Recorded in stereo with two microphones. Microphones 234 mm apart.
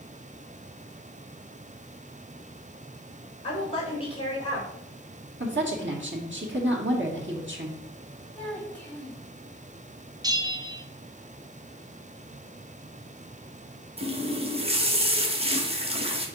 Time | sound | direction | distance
3.4 | a woman speaking | 25° left (ahead or behind) | 5 m
5.4 | a woman speaking | 55° right (ahead or behind) | 2 m
8.3 | a child speaking | 5° left (ahead or behind) | 2.5 m
10.2 | a bell | 15° right (ahead or behind) | 0.6 m
14.0 | a running tap | 25° right (ahead or behind) | 1.4 m